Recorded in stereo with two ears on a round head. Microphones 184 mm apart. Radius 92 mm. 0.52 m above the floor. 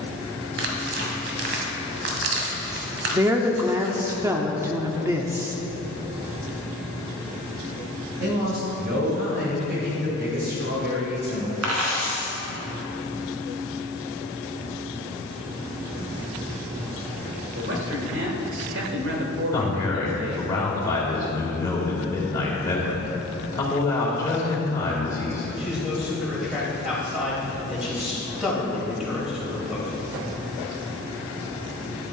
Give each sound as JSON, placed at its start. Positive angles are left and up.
{"t": 0.6, "sound": "tearing paper", "side_deg": -60, "distance_m": 1.4}
{"t": 3.1, "sound": "a woman speaking", "side_deg": -15, "distance_m": 0.8}
{"t": 8.2, "sound": "a man speaking", "side_deg": -50, "distance_m": 3.0}
{"t": 11.6, "sound": "a dropped coin", "side_deg": -80, "distance_m": 2.5}
{"t": 17.6, "sound": "a man speaking", "side_deg": -60, "distance_m": 1.6}
{"t": 19.5, "sound": "a man speaking", "side_deg": 15, "distance_m": 2.5}
{"t": 25.6, "sound": "a man speaking", "side_deg": -5, "distance_m": 3.0}